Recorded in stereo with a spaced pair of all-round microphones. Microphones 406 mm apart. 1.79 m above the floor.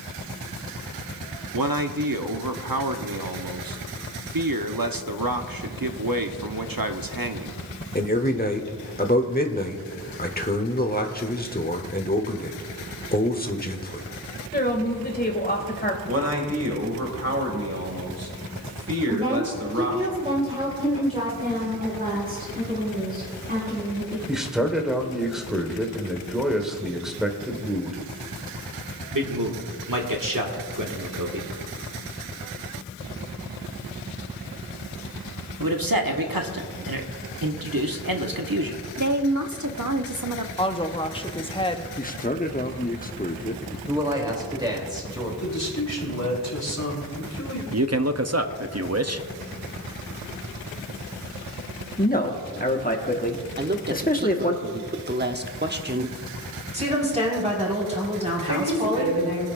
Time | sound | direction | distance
1.5 | a man speaking | 65° right (ahead or behind) | 0.9 m
8.0 | a man speaking | 25° left (ahead or behind) | 1.0 m
14.5 | a woman speaking | 25° left (ahead or behind) | 2 m
16.1 | a man speaking | 40° right (ahead or behind) | 2.5 m
19.1 | a woman speaking | 15° right (ahead or behind) | 2.0 m
21.4 | a woman speaking | 25° right (ahead or behind) | 4.5 m
24.3 | a man speaking | centre (ahead or behind) | 1.5 m
29.1 | a man speaking | 55° right (ahead or behind) | 1.7 m
35.6 | a man speaking | 65° right (ahead or behind) | 1.2 m
39.0 | a woman speaking | 50° right (ahead or behind) | 0.9 m
40.6 | a woman speaking | 15° left (ahead or behind) | 0.7 m
42.0 | a man speaking | 20° left (ahead or behind) | 0.9 m
43.9 | a woman speaking | 10° right (ahead or behind) | 3 m
45.4 | a man speaking | 45° left (ahead or behind) | 3.5 m
47.7 | a man speaking | 40° right (ahead or behind) | 0.6 m
52.0 | a man speaking | 25° left (ahead or behind) | 1.2 m
53.6 | a woman speaking | 25° right (ahead or behind) | 0.9 m
56.7 | a woman speaking | 15° right (ahead or behind) | 4.5 m
58.4 | a woman speaking | 80° right | 6 m